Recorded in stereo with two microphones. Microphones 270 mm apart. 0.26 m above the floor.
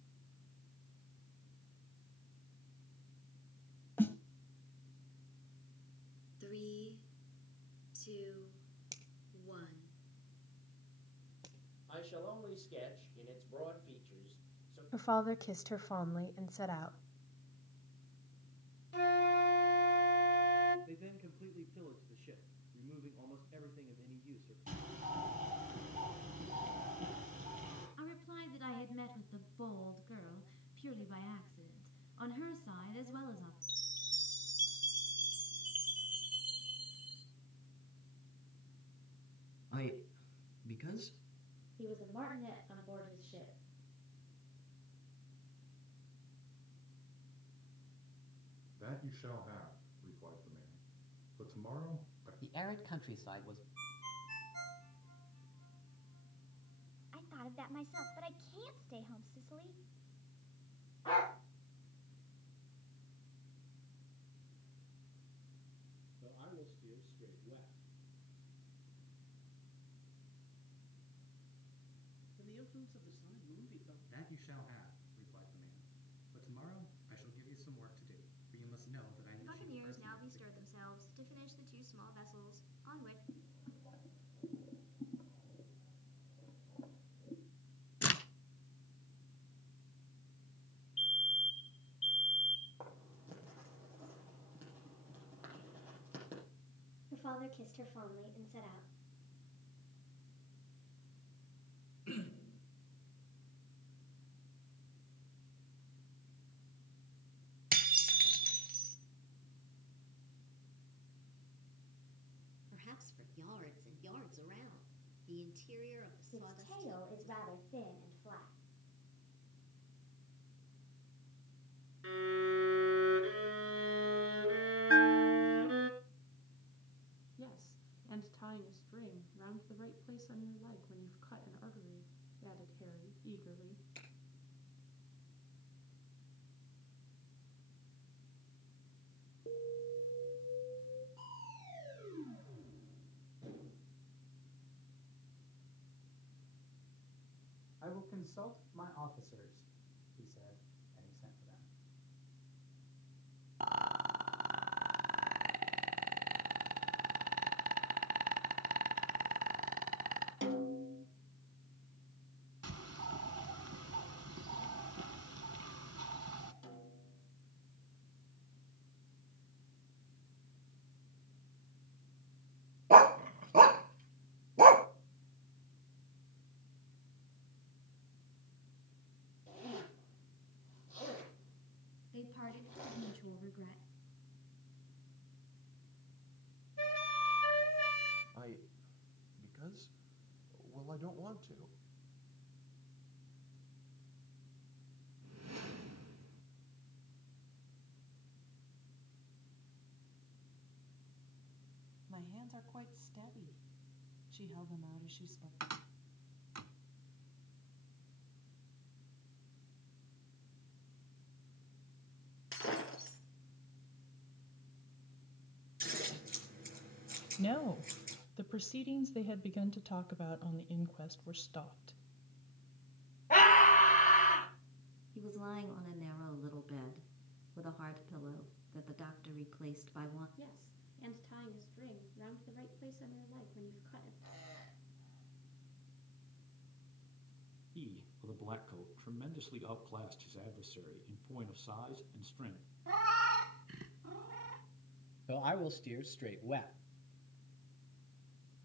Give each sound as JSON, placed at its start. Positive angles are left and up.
{"t": 4.0, "sound": "a snare drum", "side_deg": 10, "distance_m": 1.1}
{"t": 6.4, "sound": "a woman speaking", "side_deg": 55, "distance_m": 2.5}
{"t": 8.9, "sound": "a finger snap", "side_deg": -15, "distance_m": 1.5}
{"t": 11.9, "sound": "a man speaking", "side_deg": 20, "distance_m": 8.5}
{"t": 14.9, "sound": "a woman speaking", "side_deg": 15, "distance_m": 0.9}
{"t": 18.9, "sound": "a flute", "side_deg": 40, "distance_m": 0.9}
{"t": 20.9, "sound": "a man speaking", "side_deg": -25, "distance_m": 3.5}
{"t": 24.7, "sound": "a bird", "side_deg": -30, "distance_m": 6.5}
{"t": 28.0, "sound": "a woman speaking", "side_deg": 55, "distance_m": 1.9}
{"t": 33.6, "sound": "a chime", "side_deg": -65, "distance_m": 3.5}
{"t": 39.7, "sound": "a man speaking", "side_deg": 40, "distance_m": 2.5}
{"t": 41.8, "sound": "a woman speaking", "side_deg": -5, "distance_m": 5.0}
{"t": 48.8, "sound": "a man speaking", "side_deg": -15, "distance_m": 9.0}
{"t": 52.4, "sound": "a man speaking", "side_deg": 15, "distance_m": 1.9}
{"t": 53.8, "sound": "a ringtone", "side_deg": -80, "distance_m": 2.5}
{"t": 57.1, "sound": "a woman speaking", "side_deg": -5, "distance_m": 1.1}
{"t": 61.0, "sound": "a dog barking", "side_deg": 20, "distance_m": 9.5}
{"t": 66.2, "sound": "a man speaking", "side_deg": -25, "distance_m": 4.0}
{"t": 72.4, "sound": "a man speaking", "side_deg": 45, "distance_m": 5.0}
{"t": 74.1, "sound": "a man speaking", "side_deg": 55, "distance_m": 5.0}
{"t": 79.4, "sound": "a woman speaking", "side_deg": -65, "distance_m": 2.5}
{"t": 83.3, "sound": "boiling", "side_deg": 20, "distance_m": 1.6}
{"t": 88.0, "sound": "a crack", "side_deg": 60, "distance_m": 1.0}
{"t": 91.0, "sound": "a fire alarm", "side_deg": 25, "distance_m": 3.0}
{"t": 92.8, "sound": "writing", "side_deg": -5, "distance_m": 7.5}
{"t": 97.1, "sound": "a woman speaking", "side_deg": 25, "distance_m": 6.5}
{"t": 102.1, "sound": "throat clearing", "side_deg": 75, "distance_m": 3.0}
{"t": 107.7, "sound": "dishes clattering", "side_deg": -30, "distance_m": 0.9}
{"t": 112.7, "sound": "a woman speaking", "side_deg": -30, "distance_m": 3.0}
{"t": 116.3, "sound": "a woman speaking", "side_deg": 30, "distance_m": 8.0}
{"t": 122.0, "sound": "a violin", "side_deg": -55, "distance_m": 2.5}
{"t": 124.9, "sound": "a bell", "side_deg": 50, "distance_m": 1.6}
{"t": 127.4, "sound": "a woman speaking", "side_deg": 15, "distance_m": 3.0}
{"t": 133.9, "sound": "a finger snap", "side_deg": 45, "distance_m": 5.0}
{"t": 139.5, "sound": "an alarm", "side_deg": 45, "distance_m": 1.6}
{"t": 141.2, "sound": "crushing", "side_deg": -15, "distance_m": 4.0}
{"t": 147.8, "sound": "a man speaking", "side_deg": 10, "distance_m": 10.0}
{"t": 153.6, "sound": "a rattle", "side_deg": -30, "distance_m": 1.2}
{"t": 160.4, "sound": "a snare drum", "side_deg": -45, "distance_m": 1.8}
{"t": 162.6, "sound": "a bird", "side_deg": -60, "distance_m": 1.1}
{"t": 166.6, "sound": "a snare drum", "side_deg": 60, "distance_m": 4.0}
{"t": 172.9, "sound": "a dog barking", "side_deg": -30, "distance_m": 0.5}
{"t": 179.5, "sound": "a zipper", "side_deg": 30, "distance_m": 9.0}
{"t": 182.1, "sound": "a woman speaking", "side_deg": 50, "distance_m": 2.0}
{"t": 186.8, "sound": "a flute", "side_deg": 75, "distance_m": 3.5}
{"t": 188.3, "sound": "a man speaking", "side_deg": -15, "distance_m": 1.5}
{"t": 195.2, "sound": "a whoosh", "side_deg": -75, "distance_m": 1.6}
{"t": 202.1, "sound": "a woman speaking", "side_deg": -20, "distance_m": 1.9}
{"t": 205.6, "sound": "a cupboard door", "side_deg": -75, "distance_m": 0.6}
{"t": 212.5, "sound": "breaking glass", "side_deg": 50, "distance_m": 3.0}
{"t": 215.8, "sound": "scissors", "side_deg": -30, "distance_m": 4.0}
{"t": 217.4, "sound": "a woman speaking", "side_deg": 20, "distance_m": 1.0}
{"t": 223.3, "sound": "a scream", "side_deg": 30, "distance_m": 2.5}
{"t": 225.2, "sound": "a woman speaking", "side_deg": -5, "distance_m": 3.0}
{"t": 230.4, "sound": "a woman speaking", "side_deg": 45, "distance_m": 5.0}
{"t": 234.2, "sound": "a squeak", "side_deg": 65, "distance_m": 3.5}
{"t": 237.8, "sound": "a man speaking", "side_deg": -20, "distance_m": 2.5}
{"t": 242.9, "sound": "a cat meowing", "side_deg": -60, "distance_m": 0.8}
{"t": 245.3, "sound": "a man speaking", "side_deg": 30, "distance_m": 1.4}